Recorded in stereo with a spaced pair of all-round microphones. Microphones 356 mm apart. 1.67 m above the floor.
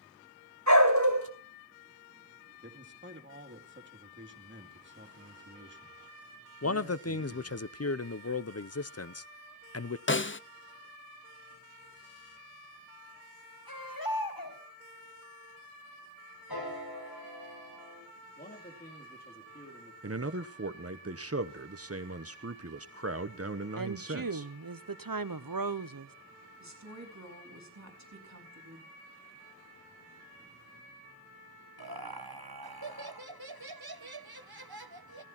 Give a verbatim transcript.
Yet in spite of all that such a vocation meant of self-renunciation, one of the things which has appeared in the world of existence, and which one of the things which has appeared in the In another fortnight they shoved her, the same unscrupulous crowd, down to nine and cents. June is the time of roses. The story girl was not to be comforted.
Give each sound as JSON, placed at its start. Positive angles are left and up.
{"t": 0.7, "sound": "a dog barking", "side_deg": -50, "distance_m": 2.5}
{"t": 2.6, "sound": "a man speaking", "side_deg": -30, "distance_m": 2.5}
{"t": 6.6, "sound": "a man speaking", "side_deg": 40, "distance_m": 0.6}
{"t": 10.1, "sound": "a snare drum", "side_deg": 30, "distance_m": 0.6}
{"t": 13.7, "sound": "a baby crying", "side_deg": 70, "distance_m": 4.0}
{"t": 16.5, "sound": "a piano", "side_deg": 70, "distance_m": 8.5}
{"t": 18.4, "sound": "a man speaking", "side_deg": 25, "distance_m": 2.5}
{"t": 20.0, "sound": "a man speaking", "side_deg": -40, "distance_m": 0.9}
{"t": 23.8, "sound": "a woman speaking", "side_deg": -65, "distance_m": 0.8}
{"t": 26.6, "sound": "a woman speaking", "side_deg": -45, "distance_m": 4.5}
{"t": 31.8, "sound": "laughter", "side_deg": -75, "distance_m": 1.3}